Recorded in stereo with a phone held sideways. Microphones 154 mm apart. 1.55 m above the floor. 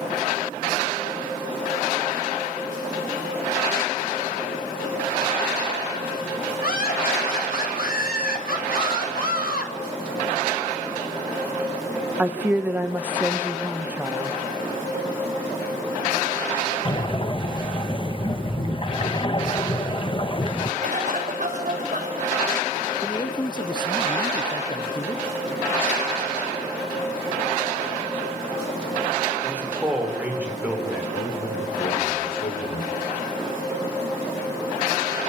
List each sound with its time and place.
6.6 s laughter: 75° left (ahead or behind), 4.5 m
12.2 s a woman speaking: 10° right (ahead or behind), 1.6 m
16.9 s breathing: 35° left (ahead or behind), 1.0 m
20.8 s a cough: 55° right (ahead or behind), 6 m
23.0 s a man speaking: 30° left (ahead or behind), 0.9 m
29.4 s a man speaking: 10° right (ahead or behind), 6 m
31.1 s a man speaking: 85° left, 4 m